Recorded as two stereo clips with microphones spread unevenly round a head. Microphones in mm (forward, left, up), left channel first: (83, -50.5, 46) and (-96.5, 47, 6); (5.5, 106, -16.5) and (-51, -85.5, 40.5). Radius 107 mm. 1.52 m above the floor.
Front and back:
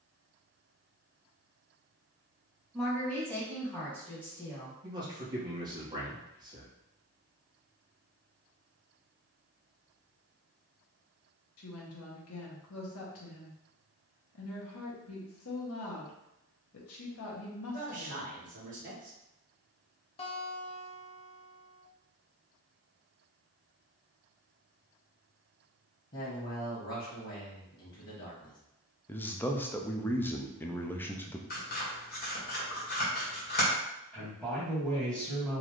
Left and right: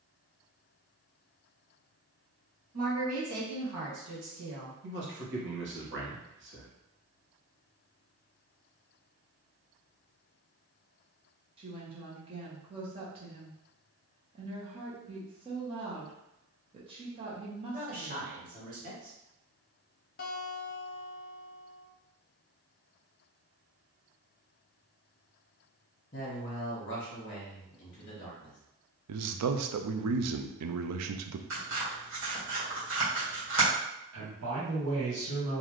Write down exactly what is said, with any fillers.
Marguerite's aching heart stood still. "You must forgive me, Missus Brand," he said. She went on again, close up to him, and her heart beat so loud that she thought he must be rather shy in some respects. And well rushed away into the darkness. It is thus that we reason in relation to the... And by the way, Sir Mal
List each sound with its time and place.
2.7 s a woman speaking: 110° right, 1.8 m
4.8 s a man speaking: 135° right, 1.5 m
11.6 s a woman speaking: 45° right, 1.2 m
17.7 s a man speaking: 155° right, 1.9 m
20.2 s a guitar: 40° left, 0.7 m
26.1 s a man speaking: 20° left, 1.2 m
29.1 s a man speaking: 110° right, 0.5 m
31.5 s scissors: 75° right, 1.6 m
34.1 s a man speaking: 115° right, 1.8 m